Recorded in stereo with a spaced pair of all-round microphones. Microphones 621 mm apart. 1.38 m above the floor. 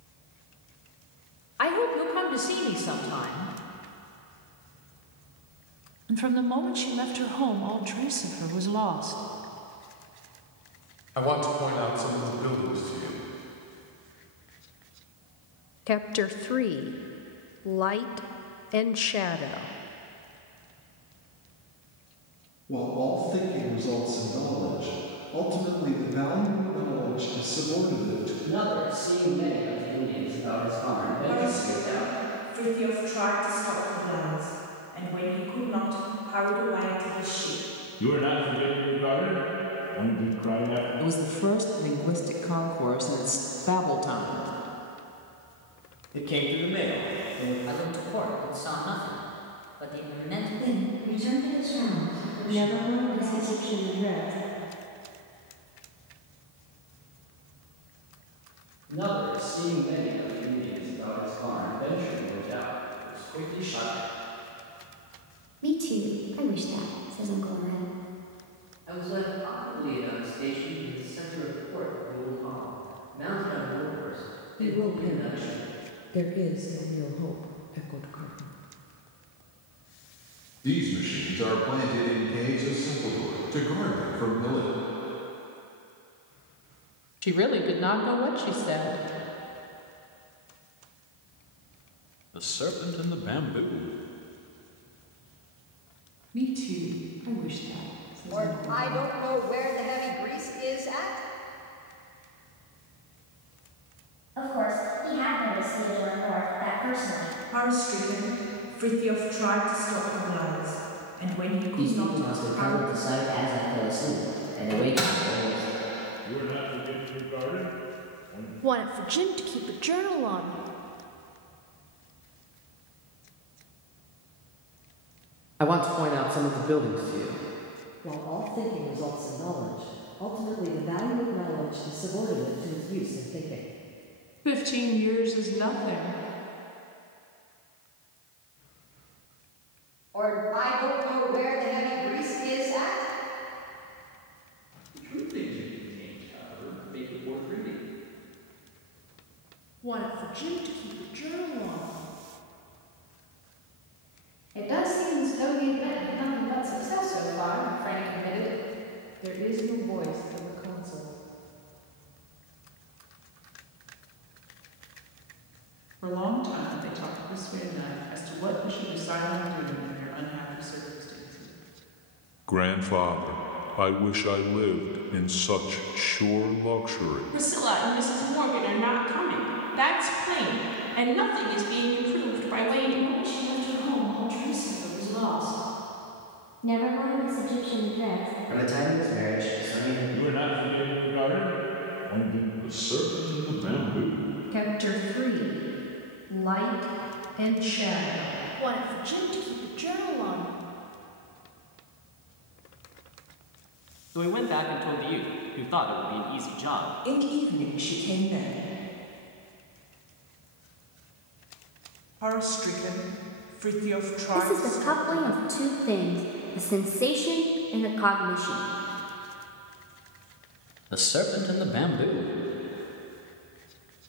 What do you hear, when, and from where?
1.6 s a woman speaking: 70° left (ahead or behind), 0.9 m
6.1 s a woman speaking: 45° right (ahead or behind), 0.6 m
11.2 s a man speaking: 60° left (ahead or behind), 1.3 m
15.9 s a woman speaking: 80° left, 0.5 m
22.7 s a man speaking: 20° left (ahead or behind), 1.7 m
28.4 s a man speaking: 75° right (ahead or behind), 3.5 m
31.3 s a woman speaking: 60° left (ahead or behind), 3 m
38.0 s a man speaking: 30° left (ahead or behind), 1.0 m
41.0 s a woman speaking: 30° left (ahead or behind), 0.9 m
46.1 s a man speaking: 55° left (ahead or behind), 1.1 m
47.7 s a man speaking: 55° left (ahead or behind), 1.7 m
50.6 s a woman speaking: 70° right (ahead or behind), 3 m
52.5 s a woman speaking: 15° left (ahead or behind), 1.3 m
58.9 s a man speaking: 80° right, 1.9 m
65.6 s a woman speaking: 80° right, 1.3 m
68.9 s a man speaking: 75° right (ahead or behind), 2.5 m
74.6 s a woman speaking: 80° left, 0.7 m
80.6 s a man speaking: 5° left (ahead or behind), 2 m
87.2 s a woman speaking: 55° left (ahead or behind), 0.8 m
92.3 s a man speaking: 55° left (ahead or behind), 0.7 m
96.3 s a woman speaking: 25° right (ahead or behind), 1.6 m
98.3 s a woman speaking: 60° left (ahead or behind), 0.9 m
104.4 s a woman speaking: 40° right (ahead or behind), 1.4 m
107.5 s a woman speaking: 25° right (ahead or behind), 2.0 m
111.8 s a man speaking: 5° right (ahead or behind), 2 m
114.7 s a microwave: centre (ahead or behind), 3 m
116.2 s a man speaking: 20° left (ahead or behind), 1.1 m
118.6 s a woman speaking: 85° right, 0.7 m
125.6 s a man speaking: 5° right (ahead or behind), 0.6 m
128.0 s a man speaking: 10° left (ahead or behind), 1.1 m
134.4 s a woman speaking: 25° left (ahead or behind), 0.8 m
140.1 s a woman speaking: 40° right (ahead or behind), 2.5 m
144.9 s a man speaking: 15° right (ahead or behind), 3.5 m
149.8 s a woman speaking: 15° left (ahead or behind), 1.3 m
154.6 s a woman speaking: 40° left (ahead or behind), 2 m
159.2 s a woman speaking: 70° right (ahead or behind), 1.1 m
166.0 s a woman speaking: 30° right (ahead or behind), 1.6 m
172.5 s a man speaking: 80° left, 0.6 m
177.3 s a woman speaking: 35° right (ahead or behind), 1.2 m
182.6 s a woman speaking: 30° left (ahead or behind), 3 m
186.6 s a woman speaking: 30° left (ahead or behind), 1.0 m
188.5 s a man speaking: 40° right (ahead or behind), 3.5 m
190.1 s a man speaking: 45° left (ahead or behind), 0.9 m
192.6 s a man speaking: centre (ahead or behind), 1.4 m
194.5 s a woman speaking: 50° left (ahead or behind), 1.3 m
198.6 s a woman speaking: 60° right (ahead or behind), 1.1 m
204.2 s a man speaking: 35° left (ahead or behind), 0.8 m
207.1 s a woman speaking: 65° left (ahead or behind), 1.3 m
212.2 s a woman speaking: 45° right (ahead or behind), 1.0 m
214.3 s a woman speaking: 5° left (ahead or behind), 1.0 m
220.9 s a man speaking: 50° left (ahead or behind), 0.8 m